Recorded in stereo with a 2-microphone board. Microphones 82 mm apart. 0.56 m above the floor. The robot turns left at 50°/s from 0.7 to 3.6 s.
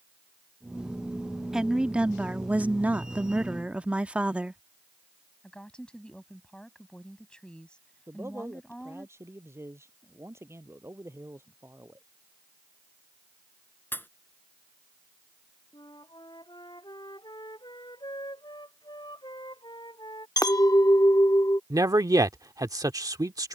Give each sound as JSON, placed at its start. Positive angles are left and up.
{"t": 1.5, "sound": "a woman speaking", "side_deg": -10}
{"t": 5.4, "sound": "a woman speaking", "side_deg": 10}
{"t": 8.1, "sound": "a man speaking", "side_deg": -35}
{"t": 13.9, "sound": "a pop", "side_deg": 25}
{"t": 15.7, "sound": "a flute", "side_deg": 75}
{"t": 20.4, "sound": "a clink", "side_deg": 55}
{"t": 21.7, "sound": "a man speaking", "side_deg": -55}